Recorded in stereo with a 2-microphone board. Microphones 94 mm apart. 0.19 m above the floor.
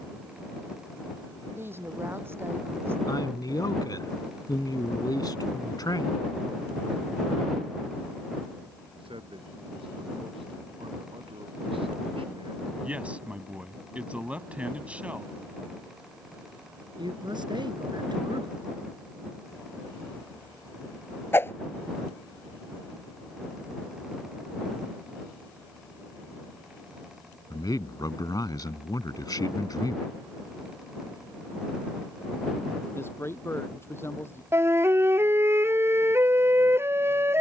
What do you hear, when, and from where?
1.6 s a woman speaking: 25° right (ahead or behind)
3.1 s a man speaking: 45° left (ahead or behind)
9.0 s a man speaking: 85° right
12.8 s a man speaking: 15° right (ahead or behind)
17.0 s a man speaking: 55° right (ahead or behind)
21.3 s a whoosh: 25° left (ahead or behind)
27.5 s a man speaking: 45° left (ahead or behind)
32.9 s a man speaking: 25° left (ahead or behind)
34.5 s a flute: 30° right (ahead or behind)